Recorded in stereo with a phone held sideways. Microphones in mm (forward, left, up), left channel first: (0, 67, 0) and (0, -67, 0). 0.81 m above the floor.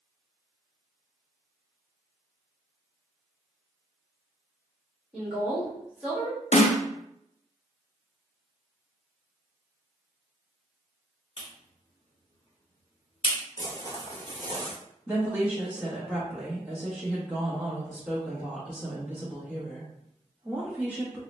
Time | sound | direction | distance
5.1 | a woman speaking | 5° right (ahead or behind) | 1.5 m
6.5 | a snare drum | 60° left (ahead or behind) | 0.5 m
11.4 | a clap | 40° left (ahead or behind) | 1.1 m
13.6 | footsteps | 35° left (ahead or behind) | 1.0 m
15.1 | a woman speaking | 10° right (ahead or behind) | 1.0 m